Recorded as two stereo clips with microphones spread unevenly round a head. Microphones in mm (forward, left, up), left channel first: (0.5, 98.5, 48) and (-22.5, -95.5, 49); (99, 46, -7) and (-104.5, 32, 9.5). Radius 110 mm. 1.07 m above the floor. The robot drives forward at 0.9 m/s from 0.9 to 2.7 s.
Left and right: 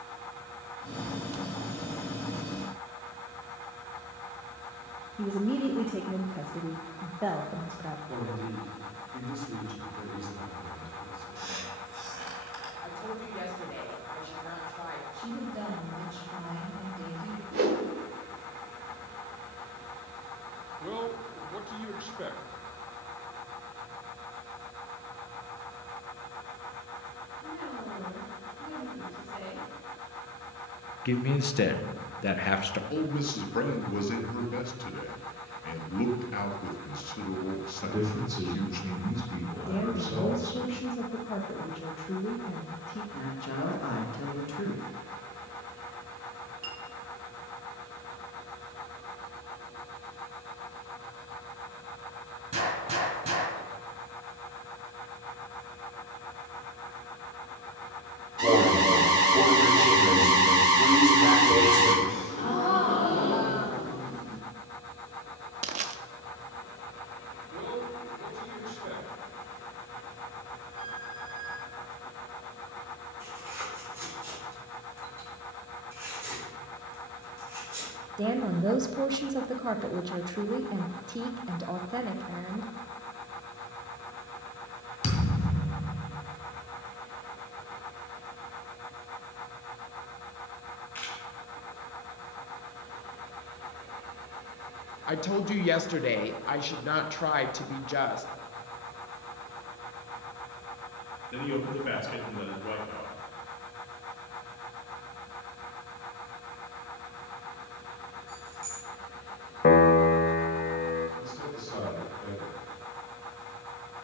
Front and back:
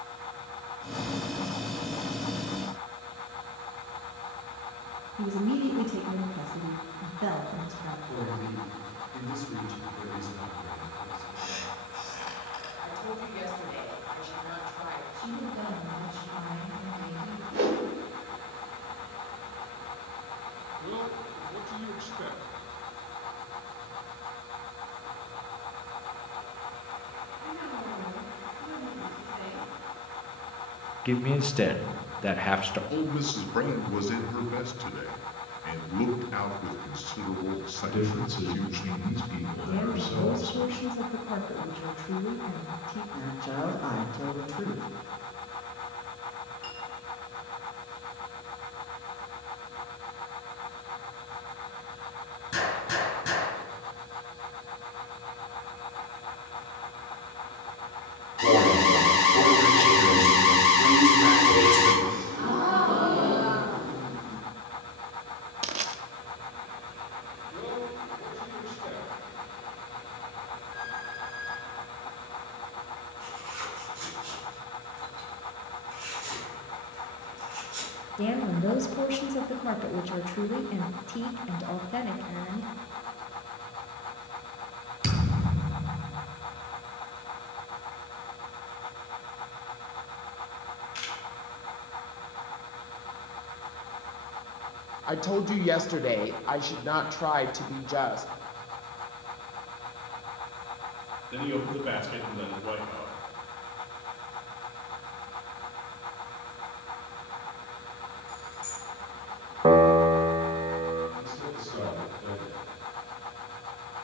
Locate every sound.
5.2 s a woman speaking: 175° right, 1.0 m
8.1 s a man speaking: 35° right, 3 m
11.3 s a squeak: 55° right, 5 m
12.8 s a woman speaking: 5° left, 3.5 m
15.1 s a woman speaking: 170° right, 2.5 m
17.5 s a whoosh: 135° right, 1.5 m
20.8 s a man speaking: straight behind, 1.3 m
27.4 s a woman speaking: 165° right, 4.5 m
31.1 s a man speaking: 85° left, 1.0 m
32.9 s a man speaking: 35° left, 1.2 m
37.8 s a man speaking: 25° right, 3 m
39.7 s a woman speaking: 25° left, 1.2 m
43.1 s a woman speaking: 75° left, 1.8 m
46.6 s a clink: 110° right, 2 m
52.5 s a gunshot: 35° right, 4.5 m
58.4 s an alarm: 30° right, 4 m
62.0 s a gasp: 135° left, 2 m
65.6 s crushing: 140° right, 0.6 m
67.5 s a man speaking: 60° right, 3.5 m
70.7 s a squeak: 35° right, 1.4 m
73.2 s tearing paper: 175° right, 4.5 m
78.2 s a woman speaking: 35° right, 0.8 m
85.0 s a thud: 140° left, 2.5 m
91.0 s a camera shutter: 5° left, 2.5 m
95.1 s a woman speaking: 70° left, 0.7 m
101.3 s a man speaking: 125° left, 2.5 m
108.3 s keys jangling: 65° right, 4 m
109.6 s a piano: 120° left, 0.8 m
111.2 s a man speaking: 155° left, 6 m